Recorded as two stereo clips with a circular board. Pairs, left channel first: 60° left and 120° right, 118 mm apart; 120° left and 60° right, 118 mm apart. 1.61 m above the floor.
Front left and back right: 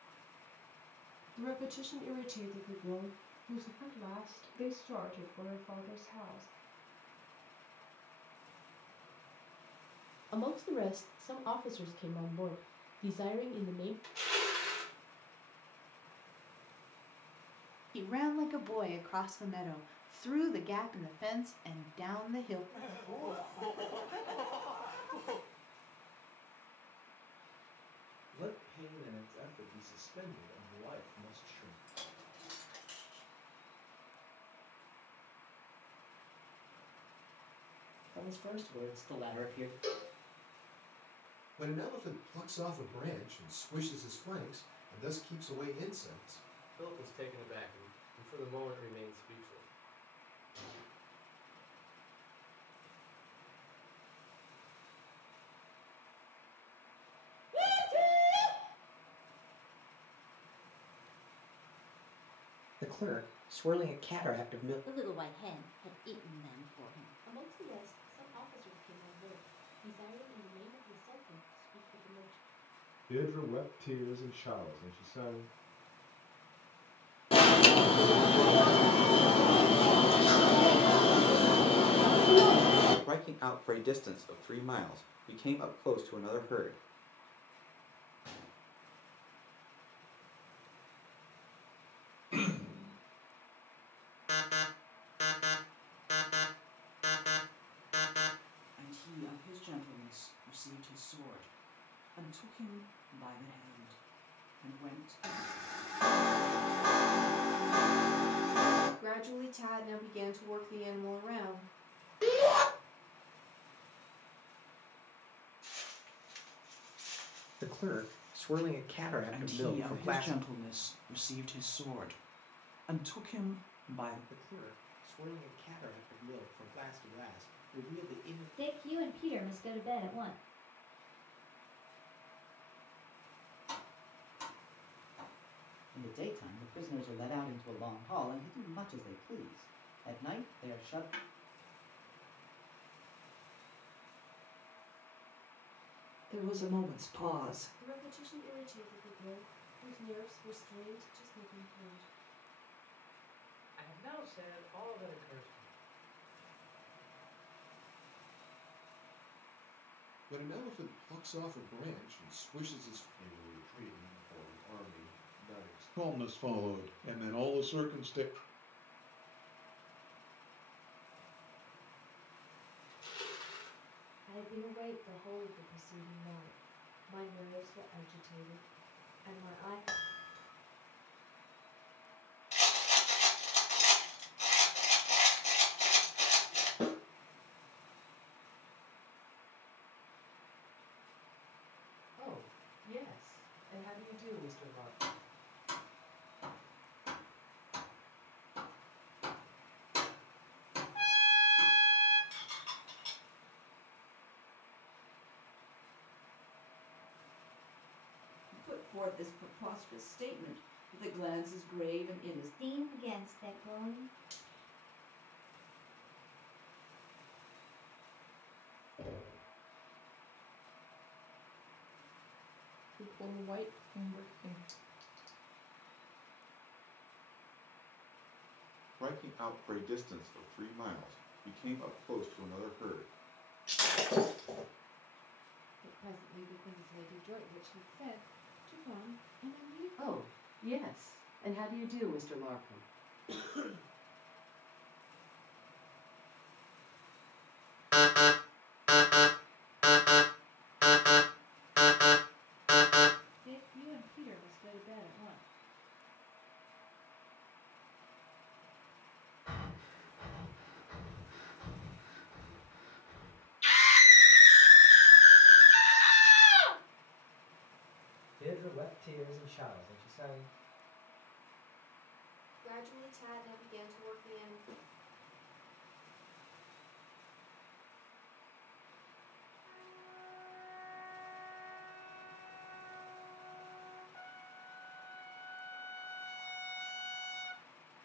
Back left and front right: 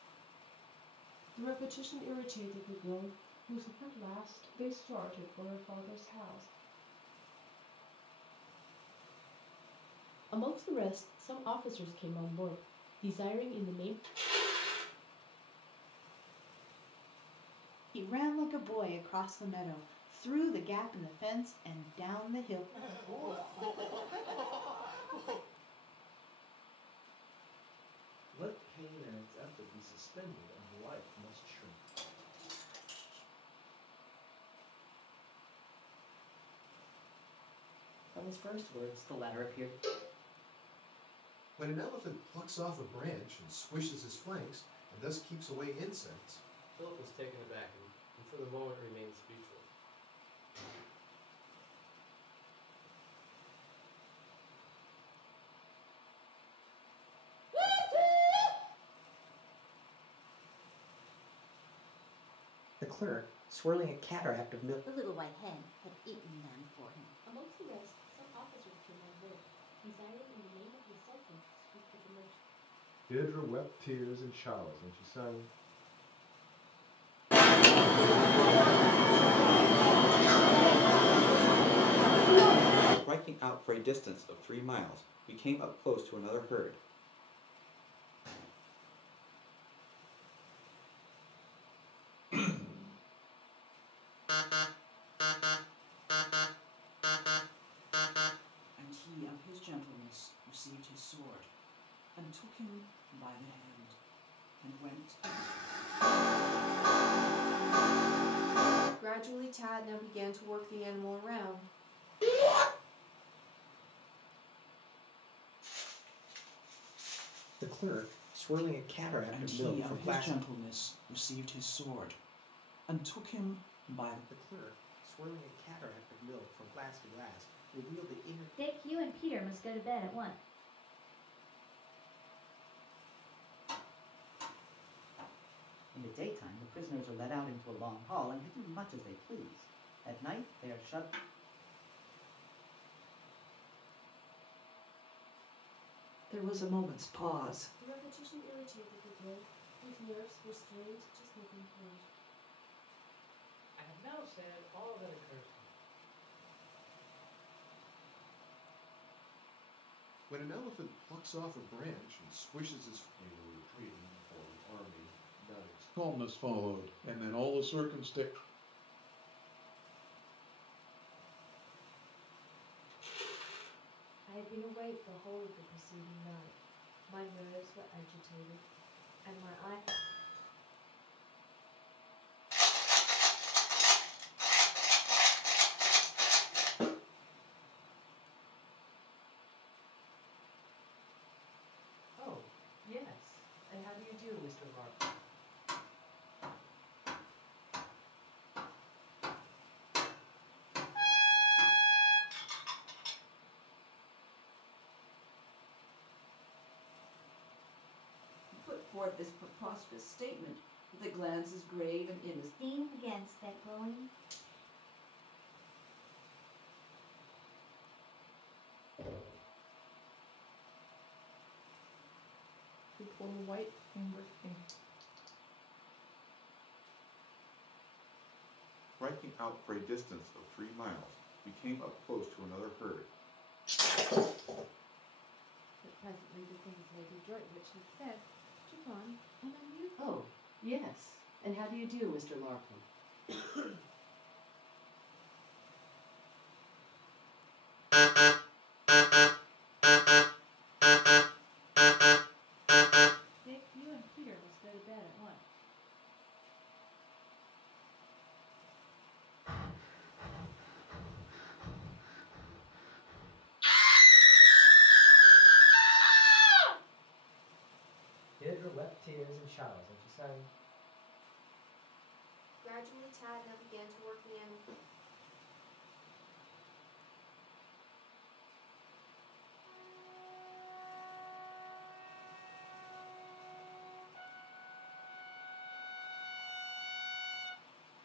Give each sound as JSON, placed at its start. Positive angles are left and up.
{"t": 1.4, "sound": "a woman speaking", "azimuth_deg": 155, "distance_m": 1.4}
{"t": 3.8, "sound": "a woman speaking", "azimuth_deg": -45, "distance_m": 1.5}
{"t": 10.3, "sound": "a woman speaking", "azimuth_deg": 105, "distance_m": 0.7}
{"t": 14.0, "sound": "crushing", "azimuth_deg": -30, "distance_m": 0.9}
{"t": 17.9, "sound": "a woman speaking", "azimuth_deg": 150, "distance_m": 0.6}
{"t": 22.7, "sound": "laughter", "azimuth_deg": -10, "distance_m": 0.8}
{"t": 28.3, "sound": "a man speaking", "azimuth_deg": -110, "distance_m": 1.0}
{"t": 31.9, "sound": "a dropped coin", "azimuth_deg": -50, "distance_m": 1.6}
{"t": 38.1, "sound": "a man speaking", "azimuth_deg": -135, "distance_m": 1.0}
{"t": 39.8, "sound": "a cowbell", "azimuth_deg": 160, "distance_m": 1.1}
{"t": 41.6, "sound": "a man speaking", "azimuth_deg": -140, "distance_m": 1.5}
{"t": 46.8, "sound": "a man speaking", "azimuth_deg": -50, "distance_m": 1.1}
{"t": 50.5, "sound": "a gunshot", "azimuth_deg": -135, "distance_m": 1.8}
{"t": 57.5, "sound": "a scream", "azimuth_deg": -110, "distance_m": 0.6}
{"t": 62.8, "sound": "a man speaking", "azimuth_deg": -120, "distance_m": 0.7}
{"t": 64.9, "sound": "a woman speaking", "azimuth_deg": 75, "distance_m": 0.5}
{"t": 67.3, "sound": "a woman speaking", "azimuth_deg": -95, "distance_m": 0.9}
{"t": 73.1, "sound": "a man speaking", "azimuth_deg": 45, "distance_m": 1.0}
{"t": 77.3, "sound": "an alarm", "azimuth_deg": 50, "distance_m": 0.5}
{"t": 83.1, "sound": "a man speaking", "azimuth_deg": 105, "distance_m": 0.5}
{"t": 88.2, "sound": "a gunshot", "azimuth_deg": -80, "distance_m": 1.3}
{"t": 92.3, "sound": "throat clearing", "azimuth_deg": -90, "distance_m": 0.8}
{"t": 94.3, "sound": "an alarm", "azimuth_deg": 80, "distance_m": 0.6}
{"t": 98.8, "sound": "a woman speaking", "azimuth_deg": -65, "distance_m": 0.9}
{"t": 105.2, "sound": "a chime", "azimuth_deg": -45, "distance_m": 1.8}
{"t": 109.0, "sound": "a woman speaking", "azimuth_deg": -135, "distance_m": 1.6}
{"t": 112.2, "sound": "a shout", "azimuth_deg": 145, "distance_m": 0.9}
{"t": 115.6, "sound": "footsteps", "azimuth_deg": 150, "distance_m": 1.8}
{"t": 117.6, "sound": "a man speaking", "azimuth_deg": -45, "distance_m": 0.7}
{"t": 119.3, "sound": "a woman speaking", "azimuth_deg": 160, "distance_m": 0.6}
{"t": 124.3, "sound": "a man speaking", "azimuth_deg": -120, "distance_m": 0.7}
{"t": 128.6, "sound": "a woman speaking", "azimuth_deg": -160, "distance_m": 1.0}
{"t": 133.7, "sound": "tapping", "azimuth_deg": -60, "distance_m": 1.6}
{"t": 135.9, "sound": "a man speaking", "azimuth_deg": 15, "distance_m": 0.9}
{"t": 141.1, "sound": "a snare drum", "azimuth_deg": -70, "distance_m": 1.2}
{"t": 146.3, "sound": "a woman speaking", "azimuth_deg": -150, "distance_m": 1.0}
{"t": 147.8, "sound": "a woman speaking", "azimuth_deg": 155, "distance_m": 1.4}
{"t": 153.8, "sound": "a man speaking", "azimuth_deg": -50, "distance_m": 1.2}
{"t": 160.3, "sound": "a man speaking", "azimuth_deg": -140, "distance_m": 0.7}
{"t": 163.2, "sound": "a man speaking", "azimuth_deg": 150, "distance_m": 1.0}
{"t": 166.0, "sound": "a man speaking", "azimuth_deg": -100, "distance_m": 0.6}
{"t": 168.3, "sound": "a splash", "azimuth_deg": 40, "distance_m": 1.3}
{"t": 172.9, "sound": "crushing", "azimuth_deg": 105, "distance_m": 0.6}
{"t": 174.3, "sound": "a woman speaking", "azimuth_deg": -140, "distance_m": 1.5}
{"t": 179.9, "sound": "a chime", "azimuth_deg": -25, "distance_m": 0.6}
{"t": 182.5, "sound": "a rattle", "azimuth_deg": 50, "distance_m": 0.8}
{"t": 186.8, "sound": "a snare drum", "azimuth_deg": -135, "distance_m": 1.6}
{"t": 192.2, "sound": "a woman speaking", "azimuth_deg": -140, "distance_m": 1.6}
{"t": 195.0, "sound": "tapping", "azimuth_deg": -145, "distance_m": 1.4}
{"t": 200.9, "sound": "a trumpet", "azimuth_deg": 70, "distance_m": 0.8}
{"t": 202.3, "sound": "dishes clattering", "azimuth_deg": -135, "distance_m": 1.5}
{"t": 208.5, "sound": "a woman speaking", "azimuth_deg": -120, "distance_m": 1.4}
{"t": 212.6, "sound": "a woman speaking", "azimuth_deg": -135, "distance_m": 1.6}
{"t": 214.3, "sound": "frying", "azimuth_deg": -130, "distance_m": 1.5}
{"t": 219.0, "sound": "knocking", "azimuth_deg": 30, "distance_m": 1.0}
{"t": 223.0, "sound": "a woman speaking", "azimuth_deg": -175, "distance_m": 0.6}
{"t": 224.7, "sound": "a clink", "azimuth_deg": 120, "distance_m": 0.8}
{"t": 229.0, "sound": "a man speaking", "azimuth_deg": -170, "distance_m": 0.8}
{"t": 233.7, "sound": "breaking glass", "azimuth_deg": 150, "distance_m": 1.9}
{"t": 235.8, "sound": "a woman speaking", "azimuth_deg": -135, "distance_m": 0.7}
{"t": 240.0, "sound": "a woman speaking", "azimuth_deg": -50, "distance_m": 1.0}
{"t": 243.3, "sound": "a cough", "azimuth_deg": -85, "distance_m": 0.8}
{"t": 247.9, "sound": "an alarm", "azimuth_deg": -45, "distance_m": 1.3}
{"t": 253.4, "sound": "a woman speaking", "azimuth_deg": -135, "distance_m": 1.6}
{"t": 259.5, "sound": "breathing", "azimuth_deg": -20, "distance_m": 1.4}
{"t": 263.6, "sound": "a scream", "azimuth_deg": 75, "distance_m": 0.7}
{"t": 268.4, "sound": "a man speaking", "azimuth_deg": -140, "distance_m": 1.6}
{"t": 272.6, "sound": "a woman speaking", "azimuth_deg": -130, "distance_m": 1.3}
{"t": 274.7, "sound": "a snare drum", "azimuth_deg": -145, "distance_m": 1.3}
{"t": 279.6, "sound": "a flute", "azimuth_deg": 155, "distance_m": 1.4}
{"t": 284.1, "sound": "a trumpet", "azimuth_deg": 125, "distance_m": 0.6}